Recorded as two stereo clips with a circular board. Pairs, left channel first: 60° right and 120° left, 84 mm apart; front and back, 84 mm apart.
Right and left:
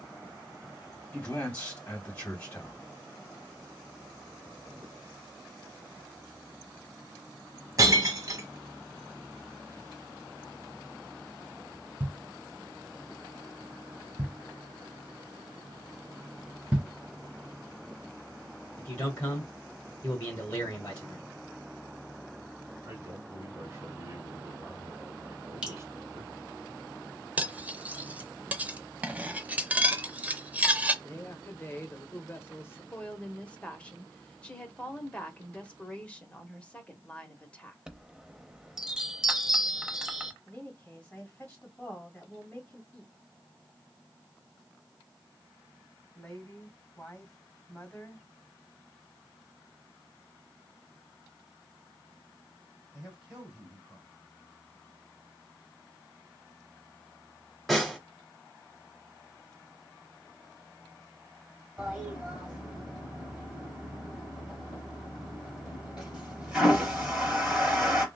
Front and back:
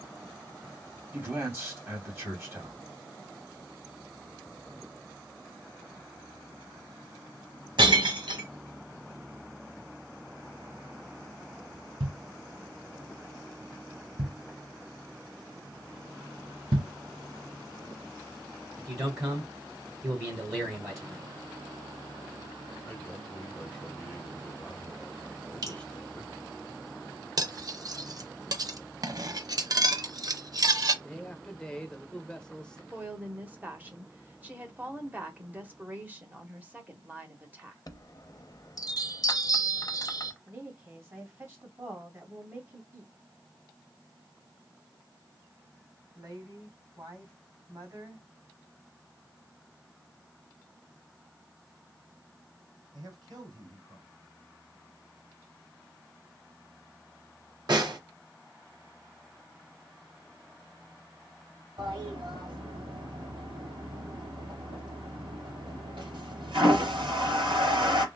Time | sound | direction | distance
1.1 | a man speaking | 130° right | 2 m
7.8 | breaking glass | 170° left | 1.2 m
12.0 | a thud | 165° right | 2.5 m
18.8 | a man speaking | 125° right | 1.5 m
22.9 | a man speaking | 75° left | 1.4 m
25.6 | dripping | 165° right | 1.5 m
27.4 | cutlery clinking | 175° right | 0.5 m
31.0 | a man speaking | 70° right | 1.0 m
32.9 | a woman speaking | 125° right | 1.1 m
37.9 | a chime | 40° left | 0.5 m
40.5 | a woman speaking | 125° right | 2 m
46.1 | a woman speaking | 135° right | 2.5 m
52.9 | a man speaking | 155° right | 2.5 m
57.7 | a snare drum | 150° right | 2 m
61.8 | a toilet flushing | 160° right | 2.5 m